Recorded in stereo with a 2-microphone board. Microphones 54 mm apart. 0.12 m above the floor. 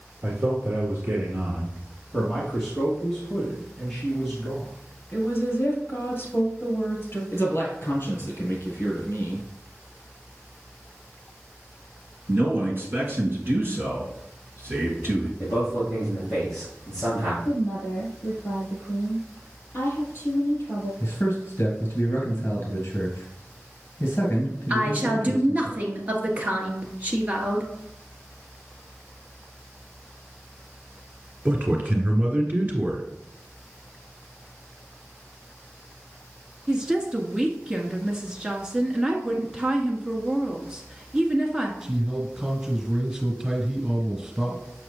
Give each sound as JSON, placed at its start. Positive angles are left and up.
{"t": 0.2, "sound": "a man speaking", "side_deg": -40, "distance_m": 1.7}
{"t": 2.1, "sound": "a man speaking", "side_deg": 0, "distance_m": 1.9}
{"t": 5.1, "sound": "a woman speaking", "side_deg": 40, "distance_m": 2.5}
{"t": 7.3, "sound": "a man speaking", "side_deg": 50, "distance_m": 3.5}
{"t": 12.3, "sound": "a man speaking", "side_deg": -45, "distance_m": 4.0}
{"t": 15.4, "sound": "a man speaking", "side_deg": 5, "distance_m": 4.0}
{"t": 17.4, "sound": "a woman speaking", "side_deg": 50, "distance_m": 3.5}
{"t": 21.0, "sound": "a man speaking", "side_deg": 40, "distance_m": 1.8}
{"t": 24.7, "sound": "a woman speaking", "side_deg": -30, "distance_m": 1.6}
{"t": 31.4, "sound": "a man speaking", "side_deg": -35, "distance_m": 1.6}
{"t": 36.7, "sound": "a woman speaking", "side_deg": -15, "distance_m": 1.4}
{"t": 41.8, "sound": "a man speaking", "side_deg": -15, "distance_m": 1.4}